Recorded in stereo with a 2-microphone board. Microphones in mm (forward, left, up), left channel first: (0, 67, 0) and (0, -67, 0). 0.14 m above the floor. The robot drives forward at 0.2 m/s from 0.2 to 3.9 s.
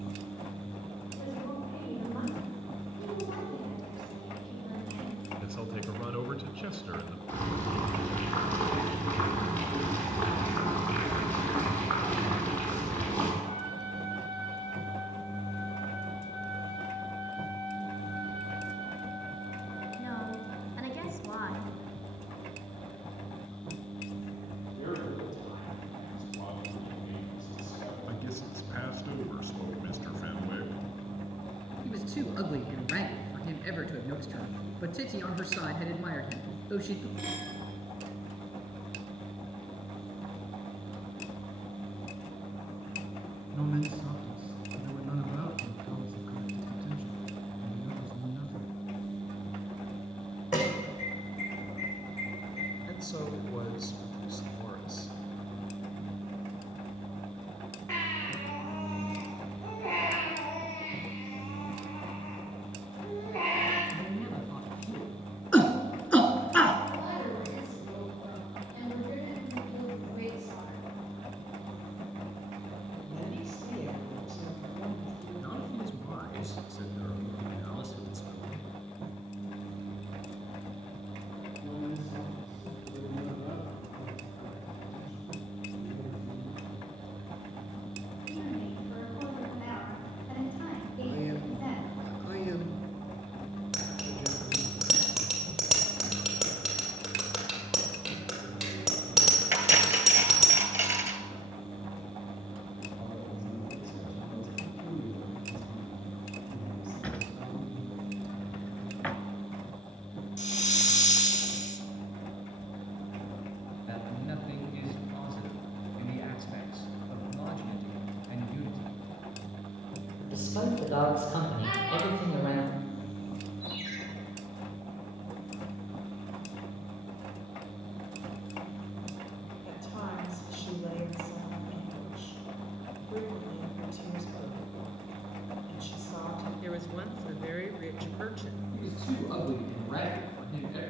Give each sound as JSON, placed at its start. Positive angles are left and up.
{"t": 1.1, "sound": "a woman speaking", "side_deg": 25, "distance_m": 7.5}
{"t": 3.0, "sound": "a woman speaking", "side_deg": 75, "distance_m": 6.0}
{"t": 5.4, "sound": "a man speaking", "side_deg": -5, "distance_m": 1.1}
{"t": 7.3, "sound": "boiling", "side_deg": 15, "distance_m": 3.5}
{"t": 13.4, "sound": "a trumpet", "side_deg": 75, "distance_m": 7.0}
{"t": 20.0, "sound": "a woman speaking", "side_deg": 20, "distance_m": 1.6}
{"t": 24.8, "sound": "a man speaking", "side_deg": 70, "distance_m": 5.5}
{"t": 28.1, "sound": "a man speaking", "side_deg": 20, "distance_m": 1.4}
{"t": 31.9, "sound": "a man speaking", "side_deg": 15, "distance_m": 1.9}
{"t": 37.2, "sound": "a clink", "side_deg": 80, "distance_m": 8.5}
{"t": 43.5, "sound": "a man speaking", "side_deg": -10, "distance_m": 1.4}
{"t": 50.5, "sound": "an alarm", "side_deg": 65, "distance_m": 7.5}
{"t": 52.8, "sound": "a man speaking", "side_deg": 35, "distance_m": 1.6}
{"t": 57.9, "sound": "a baby crying", "side_deg": 20, "distance_m": 7.0}
{"t": 63.9, "sound": "a man speaking", "side_deg": 10, "distance_m": 1.5}
{"t": 65.5, "sound": "a shout", "side_deg": 15, "distance_m": 1.7}
{"t": 66.9, "sound": "a woman speaking", "side_deg": -15, "distance_m": 5.5}
{"t": 73.0, "sound": "a woman speaking", "side_deg": 0, "distance_m": 4.5}
{"t": 75.4, "sound": "a man speaking", "side_deg": 25, "distance_m": 2.0}
{"t": 81.6, "sound": "a man speaking", "side_deg": 25, "distance_m": 3.0}
{"t": 88.3, "sound": "a woman speaking", "side_deg": 15, "distance_m": 7.5}
{"t": 91.0, "sound": "a man speaking", "side_deg": 20, "distance_m": 2.0}
{"t": 93.7, "sound": "a bicycle bell", "side_deg": -5, "distance_m": 3.0}
{"t": 99.5, "sound": "cutlery clinking", "side_deg": -20, "distance_m": 1.6}
{"t": 103.0, "sound": "a man speaking", "side_deg": -10, "distance_m": 6.5}
{"t": 107.0, "sound": "a drawer", "side_deg": 10, "distance_m": 0.7}
{"t": 110.4, "sound": "a hiss", "side_deg": 65, "distance_m": 1.2}
{"t": 113.8, "sound": "a man speaking", "side_deg": 35, "distance_m": 2.5}
{"t": 120.2, "sound": "a man speaking", "side_deg": 65, "distance_m": 5.0}
{"t": 121.6, "sound": "a child speaking", "side_deg": 35, "distance_m": 3.0}
{"t": 123.6, "sound": "a ringtone", "side_deg": 60, "distance_m": 7.5}
{"t": 129.7, "sound": "a woman speaking", "side_deg": 60, "distance_m": 4.0}
{"t": 136.6, "sound": "a woman speaking", "side_deg": 0, "distance_m": 1.6}
{"t": 138.7, "sound": "a man speaking", "side_deg": 45, "distance_m": 5.5}